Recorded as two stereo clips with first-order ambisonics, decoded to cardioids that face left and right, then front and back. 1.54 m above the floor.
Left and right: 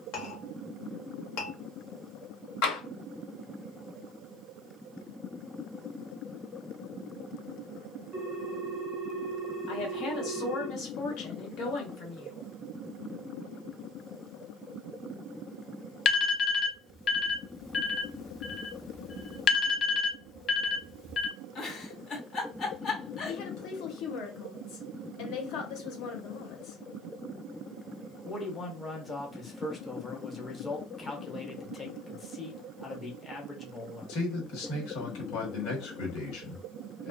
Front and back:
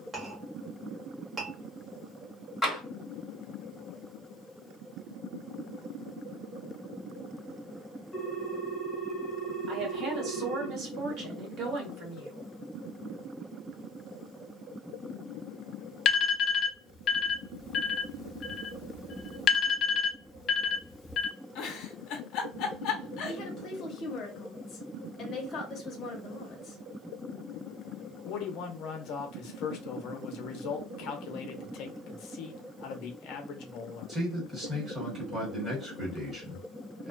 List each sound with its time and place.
0.1 s a clink: 110° left, 1.0 m
2.6 s tapping: 85° left, 1.6 m
8.1 s a ringtone: 75° right, 0.7 m
9.7 s a woman speaking: 135° left, 1.1 m
16.1 s an alarm: 45° left, 0.7 m
21.6 s a giggle: 30° left, 0.9 m
23.3 s a woman speaking: 65° left, 1.0 m
28.2 s a man speaking: 15° left, 0.7 m
34.1 s a man speaking: 115° left, 1.4 m